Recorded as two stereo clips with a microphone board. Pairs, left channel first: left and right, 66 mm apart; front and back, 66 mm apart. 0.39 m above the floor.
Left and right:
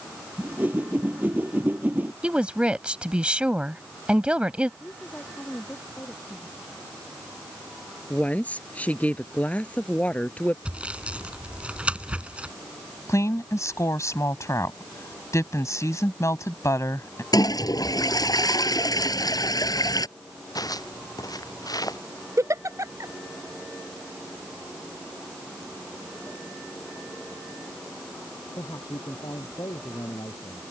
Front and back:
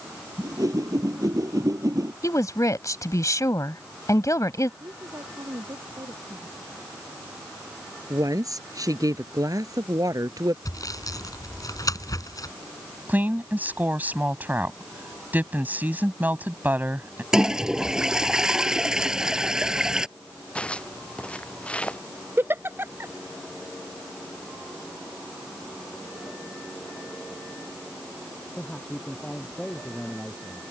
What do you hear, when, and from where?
0.4 s a whoosh: 155° right
2.2 s a woman speaking: 20° right
4.8 s a woman speaking: 155° left
8.1 s a woman speaking: 155° left
10.7 s sawing: 20° right
13.1 s a woman speaking: 120° left
17.3 s a toilet flushing: 100° left
20.6 s footsteps: 75° left; by 22.0 s 70° left
22.4 s a giggle: 125° right
28.6 s a man speaking: 75° left